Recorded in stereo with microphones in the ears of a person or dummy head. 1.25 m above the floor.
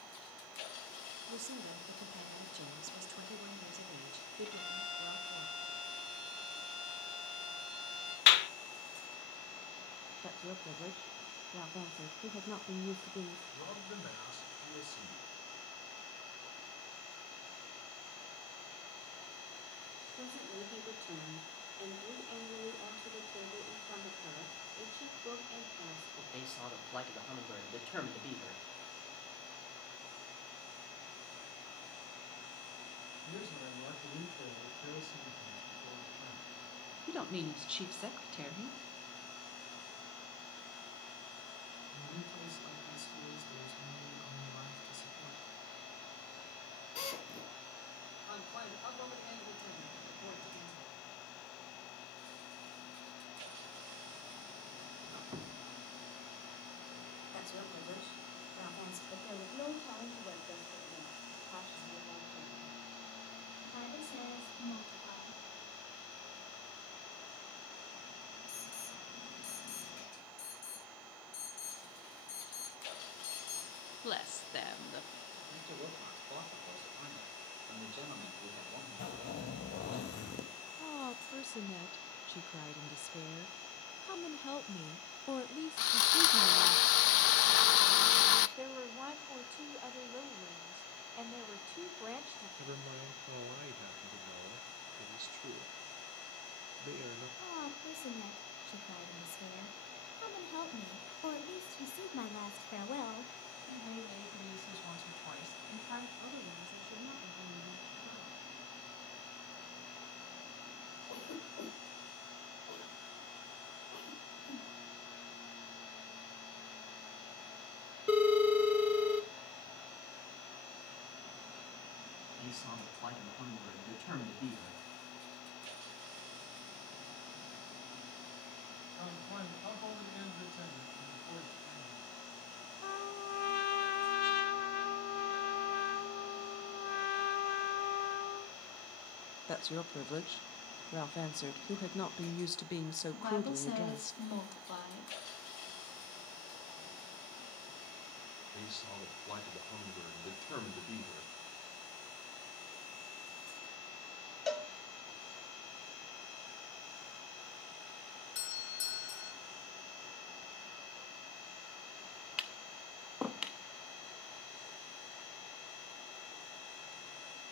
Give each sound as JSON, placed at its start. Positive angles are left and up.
{"t": 1.3, "sound": "a woman speaking", "side_deg": -75, "distance_m": 2.0}
{"t": 4.5, "sound": "a violin", "side_deg": -10, "distance_m": 3.0}
{"t": 8.3, "sound": "a clap", "side_deg": 65, "distance_m": 0.8}
{"t": 10.2, "sound": "a woman speaking", "side_deg": 0, "distance_m": 0.9}
{"t": 13.5, "sound": "a man speaking", "side_deg": 80, "distance_m": 6.0}
{"t": 20.2, "sound": "a woman speaking", "side_deg": -10, "distance_m": 4.0}
{"t": 26.3, "sound": "a man speaking", "side_deg": 10, "distance_m": 3.5}
{"t": 33.2, "sound": "a man speaking", "side_deg": 85, "distance_m": 4.0}
{"t": 37.1, "sound": "a woman speaking", "side_deg": -10, "distance_m": 1.2}
{"t": 41.9, "sound": "a man speaking", "side_deg": 60, "distance_m": 6.0}
{"t": 47.0, "sound": "a drill", "side_deg": 45, "distance_m": 7.5}
{"t": 48.3, "sound": "a man speaking", "side_deg": 65, "distance_m": 4.5}
{"t": 55.0, "sound": "a squeak", "side_deg": -30, "distance_m": 0.9}
{"t": 57.3, "sound": "a woman speaking", "side_deg": 80, "distance_m": 5.5}
{"t": 59.1, "sound": "a woman speaking", "side_deg": 5, "distance_m": 3.5}
{"t": 63.6, "sound": "a woman speaking", "side_deg": 60, "distance_m": 5.5}
{"t": 68.5, "sound": "an alarm", "side_deg": 80, "distance_m": 6.0}
{"t": 74.0, "sound": "a woman speaking", "side_deg": 50, "distance_m": 1.0}
{"t": 75.5, "sound": "a man speaking", "side_deg": -35, "distance_m": 4.0}
{"t": 79.0, "sound": "a zipper", "side_deg": 45, "distance_m": 1.9}
{"t": 80.8, "sound": "a woman speaking", "side_deg": 20, "distance_m": 0.5}
{"t": 85.8, "sound": "sawing", "side_deg": 75, "distance_m": 0.9}
{"t": 88.6, "sound": "a woman speaking", "side_deg": -15, "distance_m": 0.9}
{"t": 92.6, "sound": "a man speaking", "side_deg": -45, "distance_m": 1.2}
{"t": 97.4, "sound": "a woman speaking", "side_deg": 45, "distance_m": 1.9}
{"t": 103.7, "sound": "a woman speaking", "side_deg": 75, "distance_m": 8.5}
{"t": 106.2, "sound": "a woman speaking", "side_deg": -55, "distance_m": 0.9}
{"t": 111.1, "sound": "a cough", "side_deg": 80, "distance_m": 5.0}
{"t": 118.1, "sound": "a phone ringing", "side_deg": -5, "distance_m": 0.9}
{"t": 122.4, "sound": "a man speaking", "side_deg": 85, "distance_m": 9.5}
{"t": 129.0, "sound": "a man speaking", "side_deg": 55, "distance_m": 5.5}
{"t": 132.8, "sound": "a trumpet", "side_deg": 45, "distance_m": 1.0}
{"t": 139.5, "sound": "a woman speaking", "side_deg": 25, "distance_m": 1.0}
{"t": 143.1, "sound": "a woman speaking", "side_deg": 80, "distance_m": 3.0}
{"t": 148.5, "sound": "a man speaking", "side_deg": 35, "distance_m": 3.5}
{"t": 154.5, "sound": "a cowbell", "side_deg": -5, "distance_m": 1.2}
{"t": 158.3, "sound": "a doorbell", "side_deg": 50, "distance_m": 1.6}
{"t": 162.4, "sound": "tapping", "side_deg": 0, "distance_m": 0.9}